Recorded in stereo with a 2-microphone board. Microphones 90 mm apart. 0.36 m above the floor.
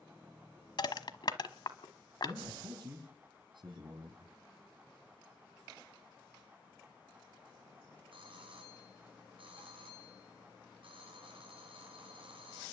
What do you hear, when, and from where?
0.8 s crushing: 55° left (ahead or behind), 1.2 m
2.2 s a man speaking: 55° right (ahead or behind), 10 m
8.1 s a doorbell: 75° right (ahead or behind), 7 m